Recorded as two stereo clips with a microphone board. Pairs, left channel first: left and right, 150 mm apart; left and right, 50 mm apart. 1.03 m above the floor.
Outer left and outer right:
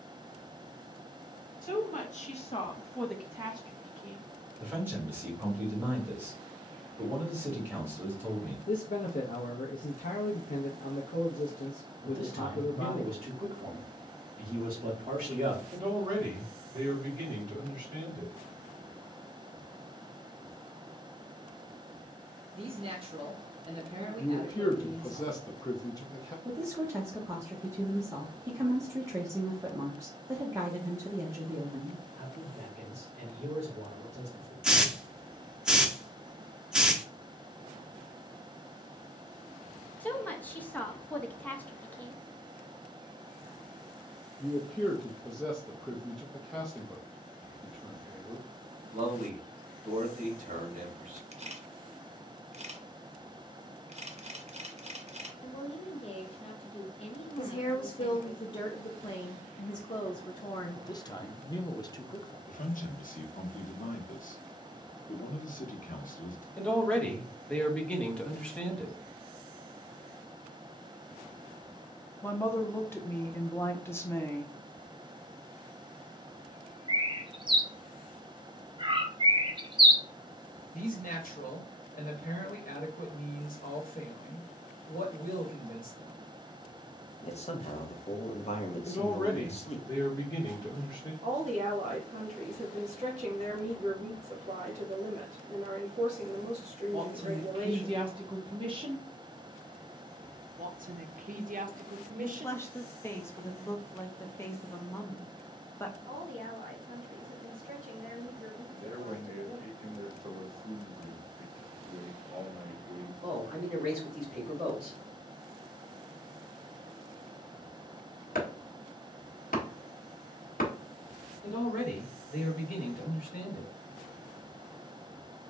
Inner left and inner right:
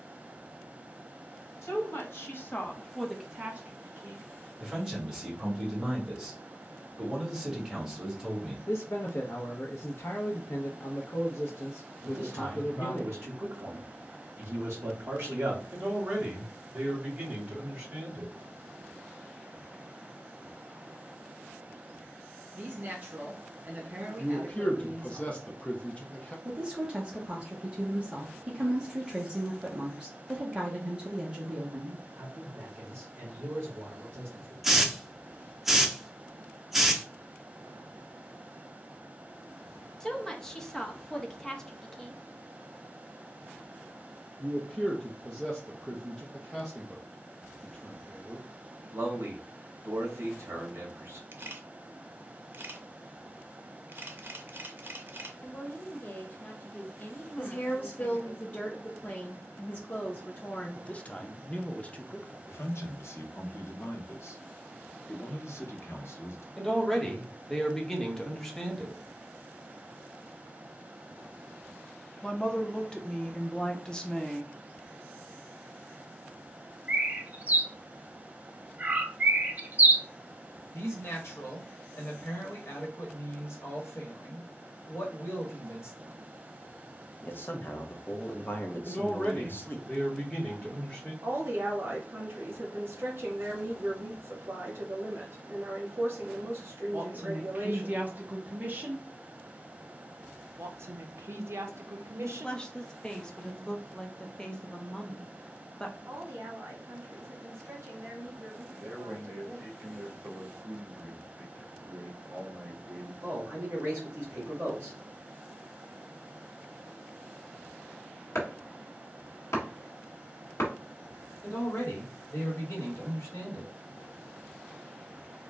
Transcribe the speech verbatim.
So much she saw before the catastrophe. The French embassy promptly denied this, but one of the city councillors told me. This benefit, however, is entirely dependent on the coexistence with this popular body. It was too quick for me. He was but partially up. And already they are beginning to understand it. These natural and apparently you appear to possess the privilege of the capital. With this grotesque apostrophe to himself, he commenced retracing the footmarks that had guided him to the edge of the opening. After the decades and years of water will taste the So much she saw before the catastrophe came. You appear to possess the privilege of the casting vote, returned Hayward. Slowly, Dorothy turned and pursued. His hair was filled with the dirt of the plain, and his clothes were torn. This time, Numa was too quick. The French embassy promptly denied this, but one of the city councillors. And already they are beginning to understand it. My mother looked at me in blank dismay. These natural and apparently adequate means all failing, what will convince them? Yet somehow the whole environment is already asleep. They are beginning to understand. All the Allied countries have been stretching their meager meat supply to the limit and are enforcing the most stringent regulations. Ecclesiastical commission? What's an ecclesiastical commission? Flushed the face would have looked like the face of a mummy, but all the Allied countries have been stretching their meager meat supply. There when they're taking their fill of food, doing all night waiting. Oh, I mean a race with these paper boats. And already they are beginning to understand it.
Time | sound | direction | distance
1.6 | a woman speaking | 65° left (ahead or behind) | 1.3 m
4.6 | a man speaking | 15° right (ahead or behind) | 1.4 m
8.7 | a man speaking | 75° left (ahead or behind) | 0.7 m
12.0 | a man speaking | 55° right (ahead or behind) | 1.7 m
15.7 | a man speaking | 30° right (ahead or behind) | 2 m
22.6 | a man speaking | 35° right (ahead or behind) | 0.8 m
24.2 | a man speaking | 25° left (ahead or behind) | 0.7 m
26.4 | a woman speaking | 20° right (ahead or behind) | 0.8 m
32.2 | a man speaking | 50° right (ahead or behind) | 1.4 m
34.6 | a hiss | 5° right (ahead or behind) | 0.5 m
40.0 | a woman speaking | 10° left (ahead or behind) | 0.7 m
44.4 | a man speaking | 5° left (ahead or behind) | 0.6 m
48.9 | a man speaking | 55° right (ahead or behind) | 1.7 m
51.3 | a camera shutter | 45° right (ahead or behind) | 0.6 m
55.4 | a woman speaking | 40° left (ahead or behind) | 0.8 m
57.4 | a woman speaking | 30° left (ahead or behind) | 0.6 m
60.8 | a man speaking | 25° left (ahead or behind) | 0.6 m
62.5 | a man speaking | 60° left (ahead or behind) | 0.8 m
66.6 | a man speaking | 10° left (ahead or behind) | 0.9 m
72.2 | a woman speaking | 15° left (ahead or behind) | 0.6 m
76.9 | a bird | 30° right (ahead or behind) | 0.6 m
80.7 | a man speaking | 70° left (ahead or behind) | 1.2 m
87.2 | a man speaking | 45° left (ahead or behind) | 0.8 m
88.8 | a man speaking | 20° left (ahead or behind) | 0.9 m
91.2 | a woman speaking | 50° right (ahead or behind) | 1.8 m
96.9 | a woman speaking | 35° right (ahead or behind) | 0.7 m
100.6 | a woman speaking | 65° right (ahead or behind) | 0.7 m
102.2 | a woman speaking | 15° left (ahead or behind) | 0.7 m
106.1 | a woman speaking | 60° right (ahead or behind) | 1.8 m
108.7 | a man speaking | 40° right (ahead or behind) | 1.5 m
113.2 | a man speaking | 45° right (ahead or behind) | 2.0 m
118.3 | chopping | 70° left (ahead or behind) | 1.2 m
121.4 | a man speaking | 80° left | 1.2 m